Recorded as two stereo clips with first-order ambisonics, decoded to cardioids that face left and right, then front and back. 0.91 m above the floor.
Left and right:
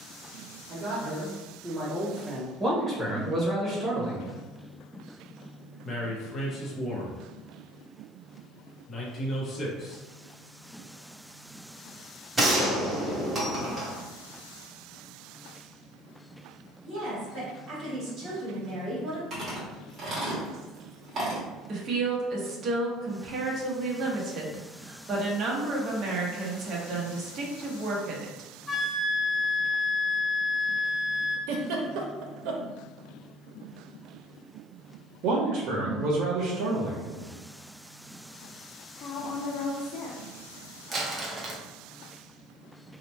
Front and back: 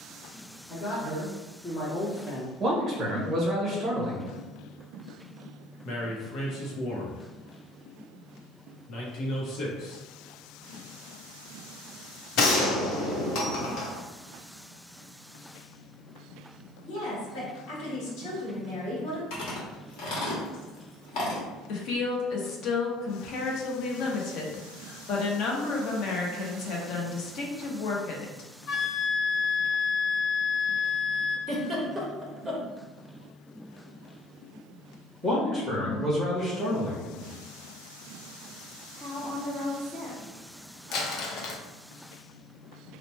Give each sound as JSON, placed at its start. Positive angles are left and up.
{"t": 0.7, "sound": "a man speaking", "azimuth_deg": -50, "distance_m": 1.0}
{"t": 2.6, "sound": "a man speaking", "azimuth_deg": -145, "distance_m": 0.8}
{"t": 5.8, "sound": "a man speaking", "azimuth_deg": 30, "distance_m": 0.8}
{"t": 12.4, "sound": "a gunshot", "azimuth_deg": -10, "distance_m": 1.2}
{"t": 16.8, "sound": "a woman speaking", "azimuth_deg": -35, "distance_m": 1.5}
{"t": 19.3, "sound": "chewing", "azimuth_deg": -25, "distance_m": 1.4}
{"t": 21.7, "sound": "a woman speaking", "azimuth_deg": -35, "distance_m": 0.8}
{"t": 28.7, "sound": "a flute", "azimuth_deg": 25, "distance_m": 0.7}
{"t": 31.5, "sound": "a giggle", "azimuth_deg": -100, "distance_m": 0.6}
{"t": 35.2, "sound": "a man speaking", "azimuth_deg": -70, "distance_m": 1.1}
{"t": 39.0, "sound": "a woman speaking", "azimuth_deg": 70, "distance_m": 1.0}
{"t": 40.9, "sound": "crumpling", "azimuth_deg": -25, "distance_m": 0.6}